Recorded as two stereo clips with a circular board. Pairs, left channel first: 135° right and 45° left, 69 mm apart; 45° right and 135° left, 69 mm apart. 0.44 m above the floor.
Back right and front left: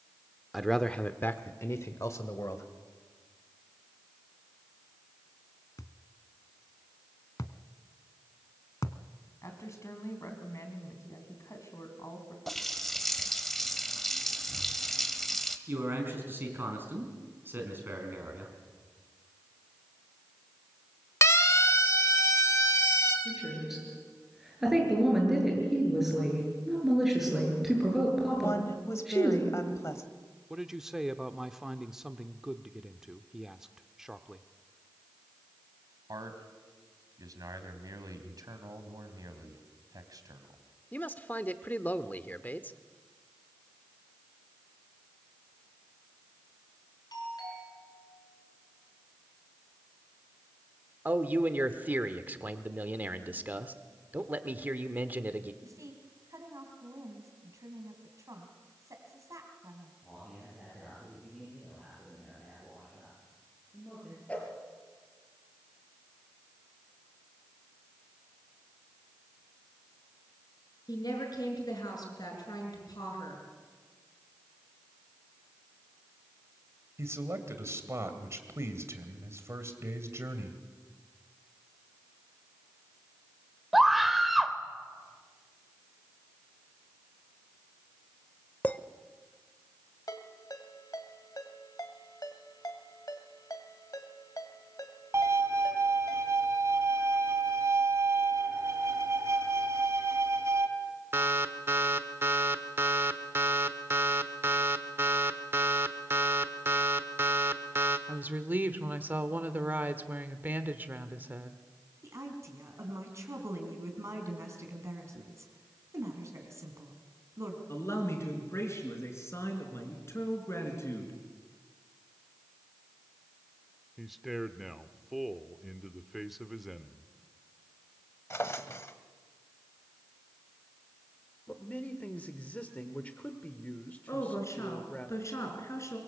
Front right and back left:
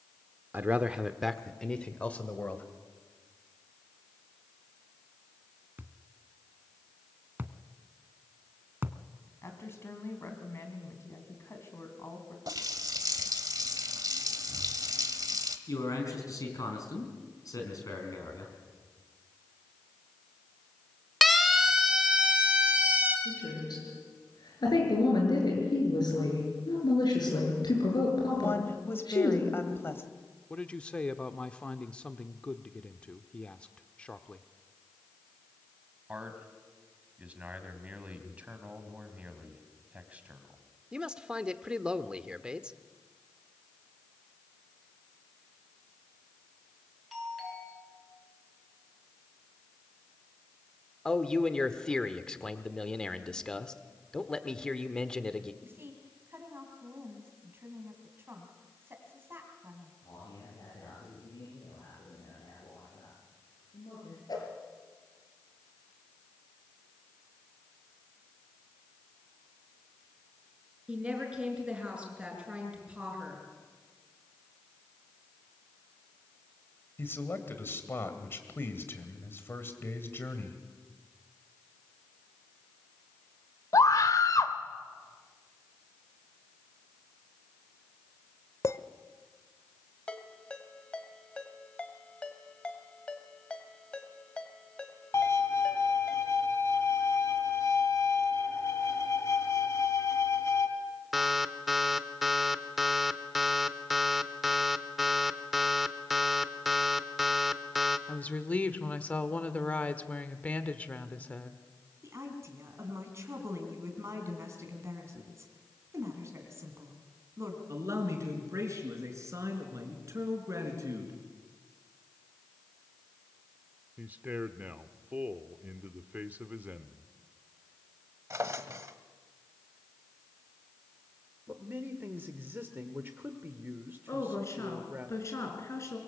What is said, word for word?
I'd rather have it back than anything else in the world. After sternly reprimanding Mitya, he cut short all further. You are anxious to see Coniston? said Miss Berengaria. Richards. I think the woman did it heedlessly, not maliciously, to provoke Papa. One was very she... unpleasant. What did you say about my finding something good to get into? He asked sharply. Art is neither merely internal nor merely external. You must find it pretty lonely here, Bates. Oh, you and your theory, exclaimed the millionaire in disgust. Don't let me hear you mention it again. You see, cutting off the limbs and trimming up the trunk sets the sap running. He never came to the house without trying to paw her. He selected a spot which pleased him in his first day's journey. I was relieved when I saw one of the rides wearing a bandage round his head. The idea of my troubling you with my domestic embarrassments. The matter's very simple. Lord, allow me to embrace you as a sign of my eternal gratitude. He stared now full into the face of his enemy. But many things existing which could be used to... Oh, Beauchamp, Beauchamp, how shall...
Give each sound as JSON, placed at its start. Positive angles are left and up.
{"t": 0.5, "sound": "a man speaking", "azimuth_deg": 130, "distance_m": 0.8}
{"t": 5.8, "sound": "a thud", "azimuth_deg": -165, "distance_m": 1.0}
{"t": 9.4, "sound": "a woman speaking", "azimuth_deg": -95, "distance_m": 4.0}
{"t": 12.5, "sound": "a running tap", "azimuth_deg": 140, "distance_m": 1.6}
{"t": 15.7, "sound": "a man speaking", "azimuth_deg": -10, "distance_m": 4.5}
{"t": 21.2, "sound": "a siren", "azimuth_deg": -135, "distance_m": 2.5}
{"t": 23.2, "sound": "a woman speaking", "azimuth_deg": -40, "distance_m": 8.5}
{"t": 28.4, "sound": "a woman speaking", "azimuth_deg": -95, "distance_m": 2.0}
{"t": 30.5, "sound": "a woman speaking", "azimuth_deg": -20, "distance_m": 0.7}
{"t": 36.1, "sound": "a man speaking", "azimuth_deg": 65, "distance_m": 2.5}
{"t": 40.9, "sound": "a man speaking", "azimuth_deg": -165, "distance_m": 0.9}
{"t": 47.1, "sound": "a doorbell", "azimuth_deg": -135, "distance_m": 7.5}
{"t": 51.0, "sound": "a man speaking", "azimuth_deg": 25, "distance_m": 1.2}
{"t": 55.6, "sound": "a woman speaking", "azimuth_deg": 80, "distance_m": 3.5}
{"t": 60.0, "sound": "a man speaking", "azimuth_deg": -50, "distance_m": 7.5}
{"t": 64.3, "sound": "a whoosh", "azimuth_deg": -65, "distance_m": 4.5}
{"t": 70.9, "sound": "a woman speaking", "azimuth_deg": -150, "distance_m": 6.5}
{"t": 77.0, "sound": "a man speaking", "azimuth_deg": 5, "distance_m": 2.5}
{"t": 83.7, "sound": "a scream", "azimuth_deg": -40, "distance_m": 1.4}
{"t": 88.6, "sound": "a clink", "azimuth_deg": -75, "distance_m": 0.9}
{"t": 90.1, "sound": "a ringtone", "azimuth_deg": -120, "distance_m": 1.9}
{"t": 95.1, "sound": "a violin", "azimuth_deg": 0, "distance_m": 2.0}
{"t": 101.1, "sound": "an alarm", "azimuth_deg": 50, "distance_m": 1.1}
{"t": 108.1, "sound": "a woman speaking", "azimuth_deg": 10, "distance_m": 1.3}
{"t": 112.0, "sound": "a woman speaking", "azimuth_deg": 90, "distance_m": 3.5}
{"t": 117.7, "sound": "a man speaking", "azimuth_deg": 180, "distance_m": 4.5}
{"t": 124.0, "sound": "a man speaking", "azimuth_deg": 130, "distance_m": 0.9}
{"t": 128.3, "sound": "a drawer", "azimuth_deg": 180, "distance_m": 1.1}
{"t": 131.5, "sound": "a man speaking", "azimuth_deg": 170, "distance_m": 1.2}
{"t": 134.1, "sound": "a woman speaking", "azimuth_deg": -90, "distance_m": 4.5}